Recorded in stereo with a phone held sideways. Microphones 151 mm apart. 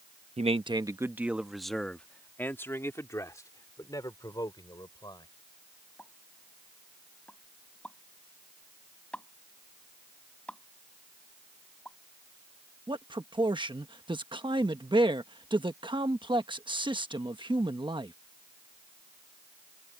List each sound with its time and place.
0.4 s a man speaking: 50° right (ahead or behind); by 5.3 s 30° left (ahead or behind)
6.0 s a pop: 10° left (ahead or behind)
12.9 s a man speaking: 35° right (ahead or behind)